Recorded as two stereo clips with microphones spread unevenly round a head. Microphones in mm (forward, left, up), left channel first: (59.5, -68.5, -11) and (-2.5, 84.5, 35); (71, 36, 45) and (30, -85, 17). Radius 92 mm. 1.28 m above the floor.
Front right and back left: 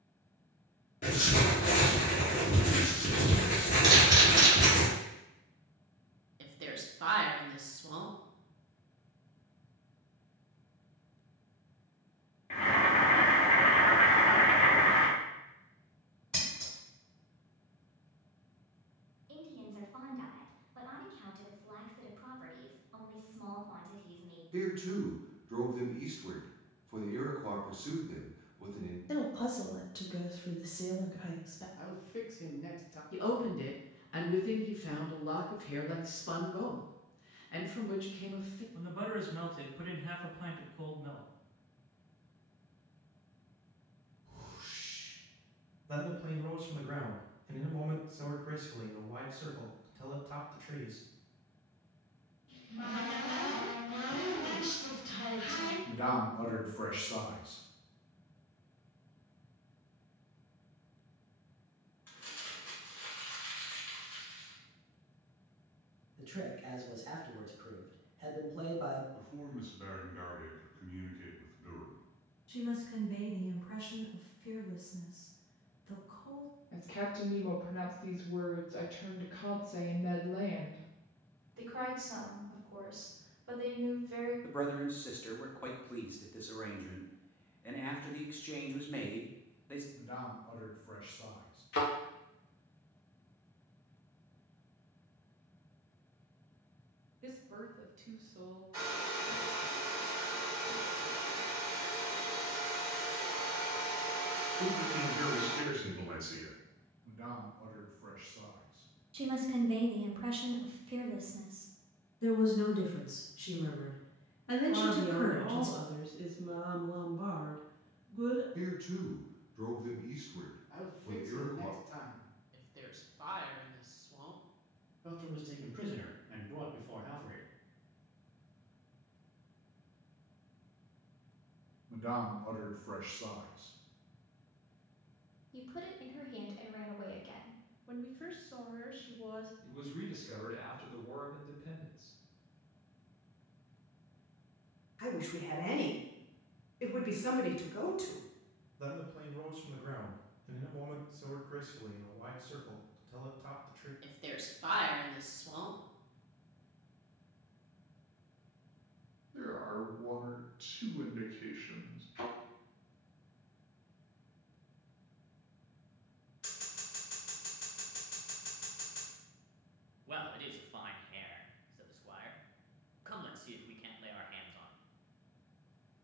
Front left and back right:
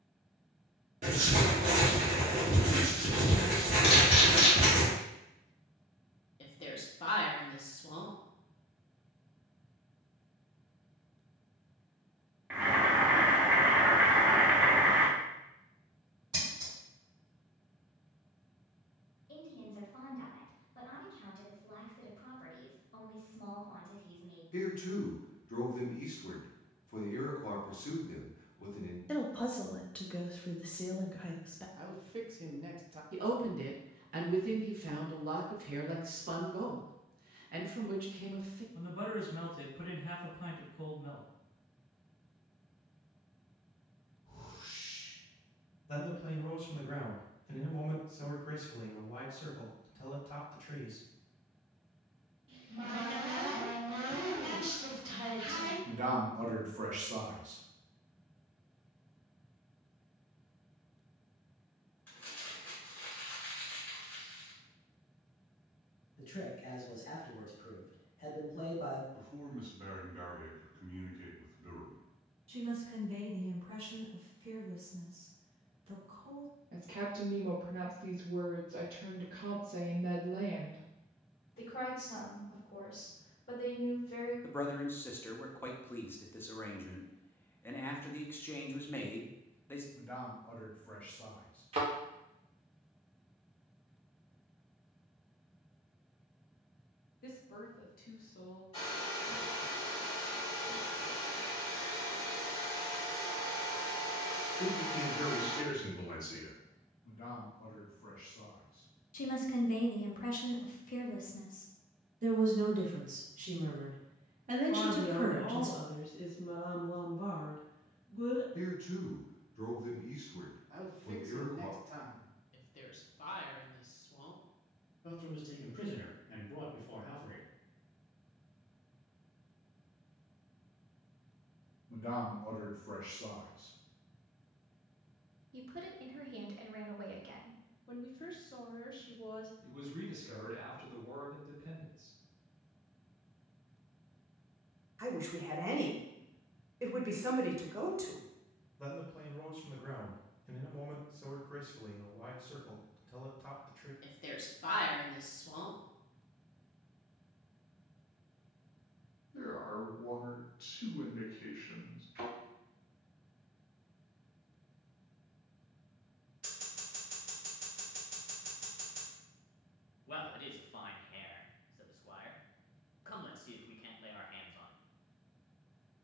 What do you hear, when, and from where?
1.0 s writing: 115° right, 0.9 m
3.8 s a camera shutter: 70° left, 0.8 m
6.4 s a woman speaking: 125° left, 0.6 m
12.5 s boiling: 20° right, 0.8 m
16.3 s scissors: 175° right, 1.0 m
19.3 s a woman speaking: 110° left, 1.3 m
24.5 s a man speaking: 50° left, 0.9 m
29.1 s a woman speaking: 20° right, 0.5 m
31.8 s a man speaking: 80° right, 0.7 m
33.1 s a woman speaking: 100° right, 0.7 m
38.7 s a man speaking: 105° left, 1.7 m
44.2 s a whoosh: 110° left, 1.6 m
45.9 s a man speaking: 55° left, 1.5 m
52.5 s a cupboard door: 65° right, 1.4 m
55.9 s a man speaking: 125° right, 0.8 m
62.1 s crumpling: 25° left, 1.1 m
66.2 s a man speaking: 55° left, 1.8 m
69.1 s a man speaking: 145° right, 1.0 m
72.5 s a woman speaking: 65° right, 1.8 m
76.7 s a woman speaking: 105° right, 0.8 m
81.6 s a woman speaking: 100° left, 1.5 m
84.4 s a man speaking: 10° right, 0.6 m
89.9 s a man speaking: 15° right, 1.0 m
91.7 s a thud: 70° right, 0.7 m
97.2 s a woman speaking: 60° left, 0.8 m
98.7 s a hair dryer: 70° left, 1.6 m
104.6 s a man speaking: 110° left, 1.0 m
107.0 s a man speaking: 65° left, 1.2 m
109.1 s a woman speaking: 50° left, 0.7 m
112.2 s a woman speaking: 80° right, 0.9 m
114.7 s a woman speaking: 55° left, 1.9 m
118.5 s a man speaking: 50° left, 1.7 m
120.7 s a man speaking: 110° right, 1.2 m
122.5 s a woman speaking: 40° left, 0.7 m
125.0 s a man speaking: 45° left, 0.8 m
131.9 s a man speaking: 120° left, 1.0 m
135.5 s a woman speaking: 145° right, 0.5 m
137.9 s a woman speaking: 20° left, 0.7 m
139.6 s a man speaking: 125° right, 1.6 m
145.0 s a woman speaking: 40° right, 0.9 m
148.8 s a man speaking: 160° left, 0.7 m
154.0 s a woman speaking: 50° left, 0.8 m
159.3 s a man speaking: 95° left, 0.9 m
162.2 s a thud: 125° right, 1.8 m
166.4 s scissors: 100° right, 1.2 m
170.1 s a man speaking: 80° left, 0.5 m